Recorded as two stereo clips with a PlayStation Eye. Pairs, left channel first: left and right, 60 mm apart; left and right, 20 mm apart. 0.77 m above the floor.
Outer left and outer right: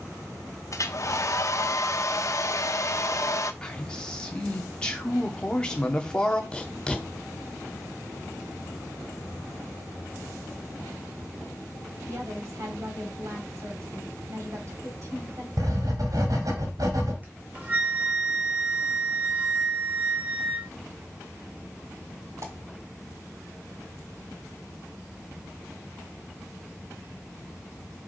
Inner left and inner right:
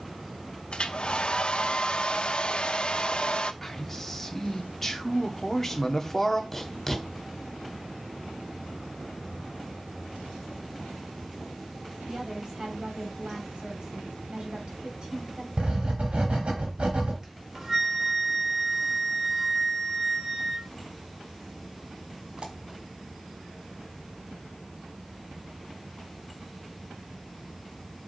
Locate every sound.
0.7 s a hair dryer: 60° left (ahead or behind), 0.8 m
3.6 s a man speaking: 15° left (ahead or behind), 1.8 m
6.5 s writing: 15° left (ahead or behind), 2 m
12.1 s a woman speaking: 55° right (ahead or behind), 4 m
15.6 s writing: 75° right (ahead or behind), 2.5 m
17.2 s a flute: 30° right (ahead or behind), 3 m
22.4 s a pop: 55° right (ahead or behind), 2 m